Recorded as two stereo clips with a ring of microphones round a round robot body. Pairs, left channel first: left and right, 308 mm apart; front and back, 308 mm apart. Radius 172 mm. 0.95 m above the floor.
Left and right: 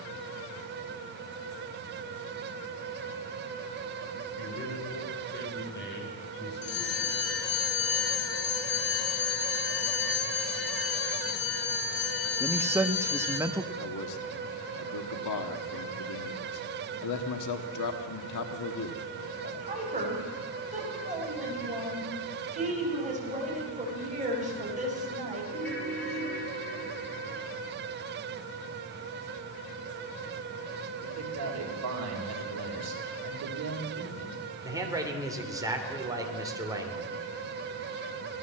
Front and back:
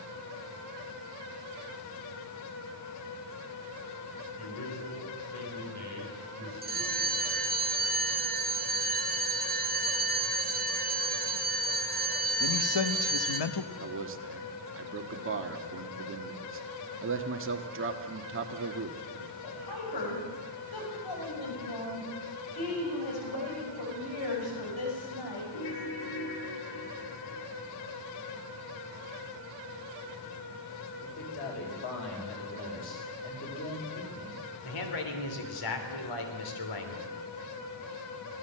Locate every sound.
4.4 s a man speaking: 35° left, 5 m; by 7.2 s 30° left, 7.5 m
6.6 s a bell: 120° left, 3 m
12.4 s a man speaking: 10° right, 1.2 m
13.8 s a man speaking: 130° left, 1.6 m
19.4 s a woman speaking: 25° right, 7.5 m
25.5 s a ringtone: 5° left, 7 m
31.0 s a man speaking: 55° right, 5 m
34.6 s a man speaking: 10° right, 3 m